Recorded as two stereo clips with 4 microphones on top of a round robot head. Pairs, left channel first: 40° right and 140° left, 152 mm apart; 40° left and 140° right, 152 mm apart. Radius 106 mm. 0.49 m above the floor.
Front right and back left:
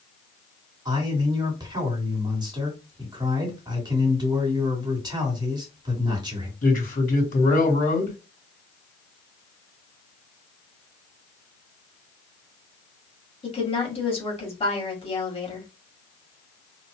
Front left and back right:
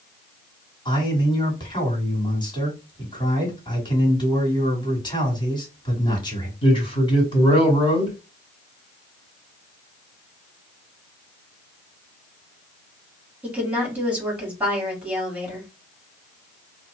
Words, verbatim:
"I am in your power, you monster," he cried. "I can endure your brutalities, but not your... Did you forget the railroad?" He could not do his work as buyer at the elevator.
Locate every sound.
0.8 s a man speaking: 85° left, 1.8 m
6.6 s a man speaking: 15° right, 2 m
13.4 s a woman speaking: 65° right, 1.6 m